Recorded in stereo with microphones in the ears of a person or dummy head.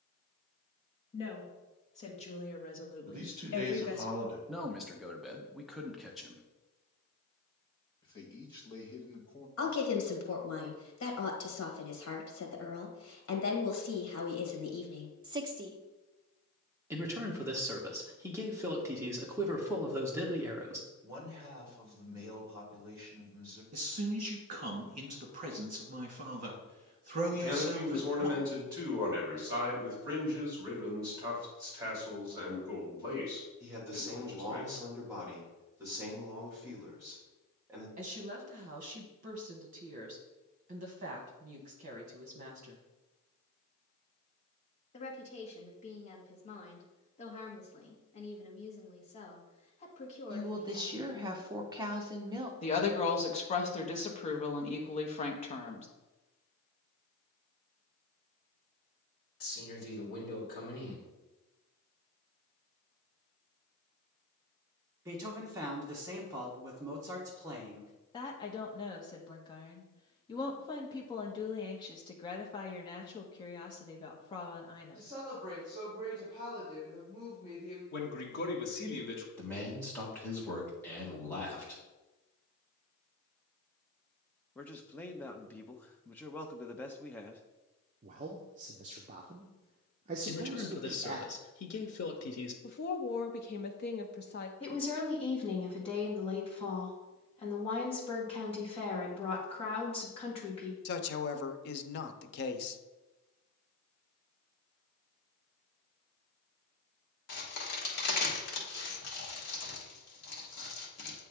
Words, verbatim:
No, said Julia Are resolutely. these two Every days a vessel holiday? No, Mister Gotobed, we couldn't catch him. If they each lay hidden in corn. I'll give him some port wine. That ought to soften his heart, said the Earl, and then we'll see how he is in the evening. Sixty. In return for this service, he gave Philoctetes a quiver full of those deadly arrows. One half of the male population of Missouri. As soon as you come into the presence of my father, throw the yourself... The canopy was ornamented, too, on every side, with fringes, ribbons, tufts, tassels, and gold lace. He had the same long, lace. slender body, the same long feelers, and... As she left the house, she burst into tears, and the fact Mewks carried to his master. The reputation of being out of his mind, though harmlessly, and even amusingly so, had procured... You will this year have four cows and milk. The other girls expressed their disapproval in equally frank terms. Seen her through the window coming in. Beethoven found the same fault with Mozart's playing. That I don't know, said Blenkiron. You won't find people unduly anxious to gratify your natural curiosity about Fraulein Ina. To celebrate so great a paladin have moved me the... When Grigory Vasilyevich... The man stopped his work and laughed. We're just plain mountain people, but you're welcome to the best we have. Well, said Mister Boffin, I suppose... In return for this service, he gave Philoctetes... Before war became a thing of precise... It was early evening of a day in the late fall, and the Winesburg County Fair had brought crowds of country people. Such, however, is not the case.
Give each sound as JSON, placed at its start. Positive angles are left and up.
{"t": 1.1, "sound": "a woman speaking", "side_deg": 30, "distance_m": 1.8}
{"t": 3.1, "sound": "a man speaking", "side_deg": -40, "distance_m": 2.5}
{"t": 4.5, "sound": "a man speaking", "side_deg": 0, "distance_m": 0.6}
{"t": 8.0, "sound": "a man speaking", "side_deg": 30, "distance_m": 1.2}
{"t": 9.6, "sound": "a woman speaking", "side_deg": 80, "distance_m": 1.7}
{"t": 15.2, "sound": "a woman speaking", "side_deg": -25, "distance_m": 0.5}
{"t": 16.9, "sound": "a man speaking", "side_deg": -10, "distance_m": 0.8}
{"t": 21.0, "sound": "a man speaking", "side_deg": -15, "distance_m": 1.8}
{"t": 23.7, "sound": "a man speaking", "side_deg": -45, "distance_m": 1.6}
{"t": 27.3, "sound": "a man speaking", "side_deg": -25, "distance_m": 2.5}
{"t": 33.6, "sound": "a man speaking", "side_deg": -10, "distance_m": 2.0}
{"t": 38.0, "sound": "a woman speaking", "side_deg": -45, "distance_m": 1.4}
{"t": 44.9, "sound": "a woman speaking", "side_deg": 40, "distance_m": 1.3}
{"t": 50.3, "sound": "a woman speaking", "side_deg": -25, "distance_m": 0.8}
{"t": 52.6, "sound": "a woman speaking", "side_deg": 40, "distance_m": 0.9}
{"t": 59.4, "sound": "a man speaking", "side_deg": 55, "distance_m": 2.0}
{"t": 65.0, "sound": "a man speaking", "side_deg": -20, "distance_m": 0.8}
{"t": 68.1, "sound": "a woman speaking", "side_deg": 25, "distance_m": 0.7}
{"t": 74.9, "sound": "a woman speaking", "side_deg": -20, "distance_m": 3.0}
{"t": 77.9, "sound": "a man speaking", "side_deg": 60, "distance_m": 1.2}
{"t": 79.4, "sound": "a man speaking", "side_deg": 15, "distance_m": 2.0}
{"t": 84.5, "sound": "a man speaking", "side_deg": 10, "distance_m": 0.6}
{"t": 88.0, "sound": "a man speaking", "side_deg": -40, "distance_m": 0.5}
{"t": 90.3, "sound": "a man speaking", "side_deg": 55, "distance_m": 0.7}
{"t": 92.6, "sound": "a woman speaking", "side_deg": 55, "distance_m": 0.7}
{"t": 94.6, "sound": "a woman speaking", "side_deg": 35, "distance_m": 1.7}
{"t": 100.8, "sound": "a man speaking", "side_deg": 55, "distance_m": 0.7}
{"t": 107.3, "sound": "a crack", "side_deg": 65, "distance_m": 1.2}